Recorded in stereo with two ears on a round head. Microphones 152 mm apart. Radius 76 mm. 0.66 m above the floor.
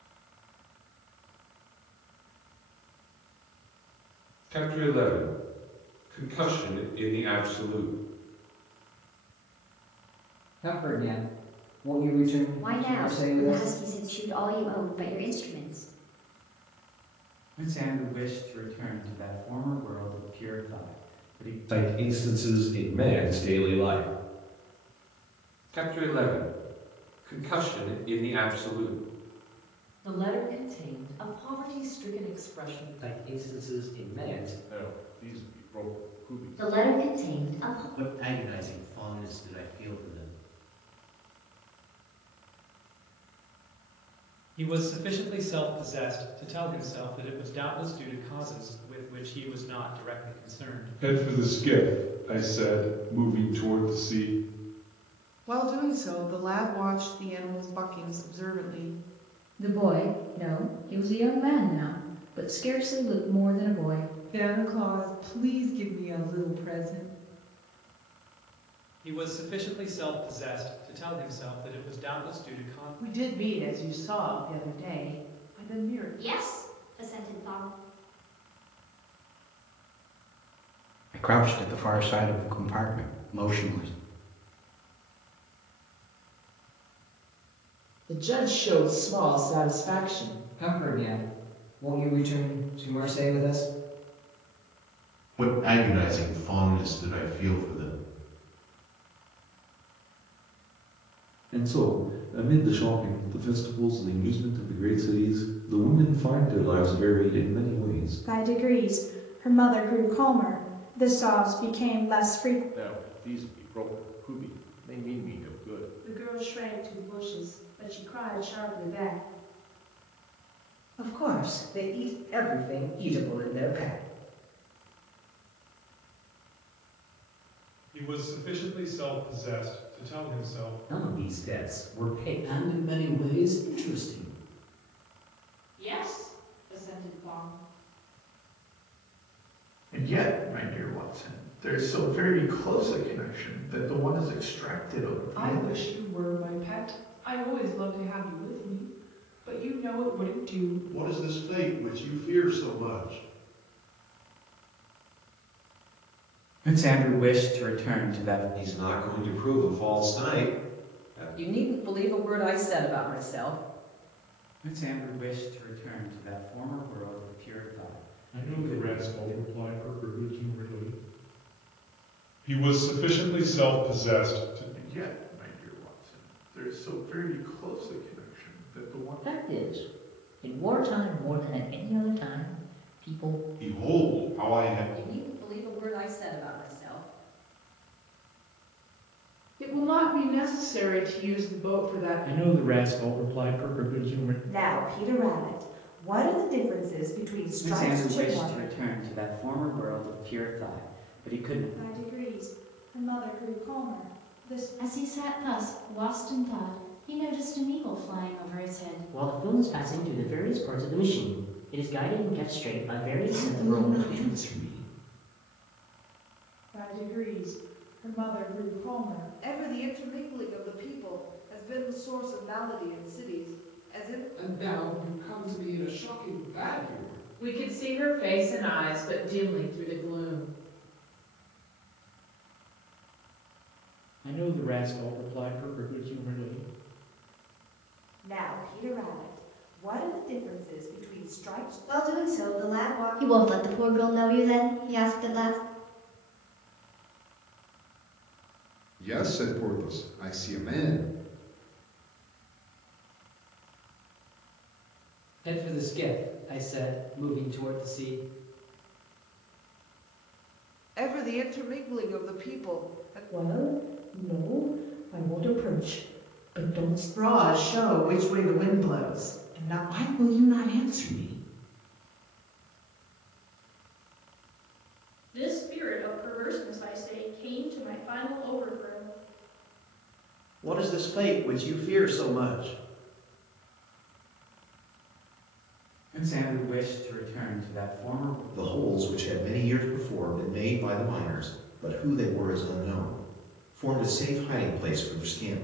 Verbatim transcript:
Chapter eleven. Concussion in the Absolute. Temper again. Won't you return Why now? When the Huskies have chewed all you own but your instruments. Prince Andrew wished to return to that former world of pure thought, but he cite instances in man's daily life. Chapter eleven. Concussion in the Absolute. The letter contained a poverty-stricken expression. Like instances in man's. Oh, these broke rubies. The letter contained a what agonizing fondness did I feel for them. He was sufficiently self-possessed to tell himself that it was doubtless due to causes with which he was not directly concerned. Head for the skiff, I said, moving toward the sea. While doing so, the lad watched the animal's buckings observantly. The boy, no, he was a young man now, but scarcely looked more than a boy. Santa Claus, please give me a little present. He was sufficiently self-possessed to tell himself that it was doubtless due to con- We did meet, as you saw the other day. I've been mirrored. Yes, assented Thom. I crouched at the far side of the compartment, motionless. The judge showed small satisfaction. Temper again. Won't you return to Marseille with us? What agonizing fondness did I feel for them. And so, amid the shopping, the festivals, and the amusement of the great cities, the women find their lives varied in many ways. By degrees, her mother grew calmer. The sobs became less frequent. Now, these be broken, Ruby. They mean me no good. The girl shrank to the bushes, but she cried sharply back. Of course, they eat everything eatable in their pack. He was sufficiently self-possessed to tell himself none of these debts were paid, and in many ways interesting. Yes, assented Thom. And yet, my dear Watson, there's so very close a connection that the one is extracted of the I wish you were my pet. I always love to have you with me, but you know it wouldn't do. What is this fate which you fear so much? Prince Andrew wished to return to that. He's not going to prove a false knight. You needn't believe a word I said about myself. Prince Andrew wished to return to that former world of pure thought. I know the rascal, replied Harker humorously. He was sufficiently self-possessed to... And yet, my dear Watson, there is so very close a connection that the one... Fact is, in wartime more than at any other time, people... Behold how I have... You needn't believe a word I said about myself. It will not be necessary to use the boat for that. I know the rascal, replied Perker good-humored. Now, Peter Rabbit, what are the differences between striped chipmunk... Prince Andrew wished to return to that former world of pure thought, but he couldn't. By degrees, her mother grew calmer. This... As he sat thus, lost in thought, he noticed an eagle flying over his head. While the film is passing through the various parts of the machine, it is guided and kept straight by various sets of rollers. Answer me. By degrees, her mother grew calmer. Ever the intermingling of the people has been the source of malady in cities, as in... And now you come to me in a shocking bad humor. We could see her face and eyes, but dimly through the gloom. I know the rascal, replied Perker good-humoredly. Now, Peter Rabbit, what are the differences between striped... While doing so, the lad walked... You won't let the poor girl know you then? He asked at last. Yes, said Porthos. I see a man. Head for the skiff, I said, moving toward the sea. Ever the intermingling of the people... Well, no, I won't approach. But don't straws show which way the wind blows. And now, why will you not answer me? This spirit of perverseness, I say, came to my final overthrow. What is this fate which you fear so much? Prince Andrew wished to return to that former... The holes which had many years before been made by the miners, but who they were is unknown, formed a safe hiding place for their skin.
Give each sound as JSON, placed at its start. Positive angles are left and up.
{"t": 4.5, "sound": "a man speaking", "side_deg": -55, "distance_m": 1.6}
{"t": 10.6, "sound": "a man speaking", "side_deg": 25, "distance_m": 0.5}
{"t": 12.6, "sound": "a woman speaking", "side_deg": 15, "distance_m": 0.6}
{"t": 17.6, "sound": "a man speaking", "side_deg": -25, "distance_m": 1.5}
{"t": 21.7, "sound": "a man speaking", "side_deg": -5, "distance_m": 0.7}
{"t": 25.7, "sound": "a man speaking", "side_deg": -10, "distance_m": 0.9}
{"t": 30.0, "sound": "a woman speaking", "side_deg": -40, "distance_m": 1.5}
{"t": 33.0, "sound": "a man speaking", "side_deg": 60, "distance_m": 1.8}
{"t": 34.7, "sound": "a man speaking", "side_deg": 5, "distance_m": 0.7}
{"t": 36.6, "sound": "a woman speaking", "side_deg": 55, "distance_m": 1.6}
{"t": 38.0, "sound": "a man speaking", "side_deg": -60, "distance_m": 1.4}
{"t": 44.6, "sound": "a man speaking", "side_deg": -45, "distance_m": 0.8}
{"t": 51.0, "sound": "a man speaking", "side_deg": -40, "distance_m": 0.9}
{"t": 55.5, "sound": "a woman speaking", "side_deg": -10, "distance_m": 0.6}
{"t": 59.6, "sound": "a woman speaking", "side_deg": -15, "distance_m": 0.7}
{"t": 64.3, "sound": "a woman speaking", "side_deg": -35, "distance_m": 0.8}
{"t": 69.0, "sound": "a man speaking", "side_deg": 0, "distance_m": 0.7}
{"t": 73.0, "sound": "a woman speaking", "side_deg": -15, "distance_m": 0.8}
{"t": 76.2, "sound": "a woman speaking", "side_deg": -50, "distance_m": 1.4}
{"t": 81.1, "sound": "a man speaking", "side_deg": 10, "distance_m": 0.5}
{"t": 88.1, "sound": "a woman speaking", "side_deg": -25, "distance_m": 1.0}
{"t": 90.6, "sound": "a man speaking", "side_deg": 35, "distance_m": 1.2}
{"t": 95.4, "sound": "a man speaking", "side_deg": -20, "distance_m": 1.5}
{"t": 101.5, "sound": "a man speaking", "side_deg": -25, "distance_m": 0.8}
{"t": 108.3, "sound": "a woman speaking", "side_deg": 15, "distance_m": 0.6}
{"t": 112.8, "sound": "a man speaking", "side_deg": -5, "distance_m": 0.5}
{"t": 116.0, "sound": "a woman speaking", "side_deg": -10, "distance_m": 1.3}
{"t": 121.0, "sound": "a man speaking", "side_deg": 10, "distance_m": 1.0}
{"t": 127.9, "sound": "a man speaking", "side_deg": -10, "distance_m": 1.3}
{"t": 130.9, "sound": "a man speaking", "side_deg": 15, "distance_m": 0.9}
{"t": 132.4, "sound": "a man speaking", "side_deg": 35, "distance_m": 0.7}
{"t": 135.8, "sound": "a woman speaking", "side_deg": 45, "distance_m": 1.1}
{"t": 139.9, "sound": "a man speaking", "side_deg": 20, "distance_m": 1.4}
{"t": 145.3, "sound": "a woman speaking", "side_deg": -45, "distance_m": 1.6}
{"t": 150.9, "sound": "a man speaking", "side_deg": 45, "distance_m": 1.7}
{"t": 156.7, "sound": "a man speaking", "side_deg": -5, "distance_m": 0.8}
{"t": 158.6, "sound": "a man speaking", "side_deg": 30, "distance_m": 1.6}
{"t": 161.4, "sound": "a woman speaking", "side_deg": 5, "distance_m": 0.8}
{"t": 164.6, "sound": "a man speaking", "side_deg": 50, "distance_m": 1.4}
{"t": 168.3, "sound": "a man speaking", "side_deg": 35, "distance_m": 1.3}
{"t": 172.5, "sound": "a man speaking", "side_deg": 40, "distance_m": 0.7}
{"t": 174.7, "sound": "a man speaking", "side_deg": -5, "distance_m": 1.8}
{"t": 179.2, "sound": "a man speaking", "side_deg": -25, "distance_m": 0.6}
{"t": 183.6, "sound": "a man speaking", "side_deg": 0, "distance_m": 1.7}
{"t": 184.9, "sound": "a woman speaking", "side_deg": -20, "distance_m": 1.4}
{"t": 189.6, "sound": "a woman speaking", "side_deg": -40, "distance_m": 1.2}
{"t": 192.2, "sound": "a man speaking", "side_deg": -15, "distance_m": 0.6}
{"t": 194.5, "sound": "a woman speaking", "side_deg": -15, "distance_m": 1.0}
{"t": 197.6, "sound": "a man speaking", "side_deg": -25, "distance_m": 0.8}
{"t": 201.8, "sound": "a woman speaking", "side_deg": 50, "distance_m": 1.9}
{"t": 204.8, "sound": "a woman speaking", "side_deg": -20, "distance_m": 1.3}
{"t": 209.1, "sound": "a man speaking", "side_deg": 10, "distance_m": 0.6}
{"t": 213.3, "sound": "a woman speaking", "side_deg": -50, "distance_m": 1.3}
{"t": 216.7, "sound": "a woman speaking", "side_deg": 35, "distance_m": 1.9}
{"t": 219.4, "sound": "a woman speaking", "side_deg": 30, "distance_m": 0.6}
{"t": 224.4, "sound": "a man speaking", "side_deg": 45, "distance_m": 2.0}
{"t": 227.4, "sound": "a woman speaking", "side_deg": 35, "distance_m": 1.9}
{"t": 234.2, "sound": "a man speaking", "side_deg": 25, "distance_m": 0.6}
{"t": 238.2, "sound": "a woman speaking", "side_deg": -10, "distance_m": 0.9}
{"t": 241.9, "sound": "a woman speaking", "side_deg": 40, "distance_m": 1.6}
{"t": 243.2, "sound": "a woman speaking", "side_deg": -45, "distance_m": 0.8}
{"t": 249.0, "sound": "a man speaking", "side_deg": 0, "distance_m": 0.7}
{"t": 255.4, "sound": "a man speaking", "side_deg": 30, "distance_m": 0.9}
{"t": 261.0, "sound": "a woman speaking", "side_deg": 0, "distance_m": 0.5}
{"t": 263.3, "sound": "a woman speaking", "side_deg": -10, "distance_m": 1.2}
{"t": 267.1, "sound": "a woman speaking", "side_deg": -30, "distance_m": 1.3}
{"t": 269.9, "sound": "a woman speaking", "side_deg": -10, "distance_m": 0.8}
{"t": 275.3, "sound": "a woman speaking", "side_deg": 45, "distance_m": 1.8}
{"t": 280.6, "sound": "a man speaking", "side_deg": -5, "distance_m": 0.8}
{"t": 286.1, "sound": "a man speaking", "side_deg": 20, "distance_m": 1.5}
{"t": 288.5, "sound": "a man speaking", "side_deg": -35, "distance_m": 1.2}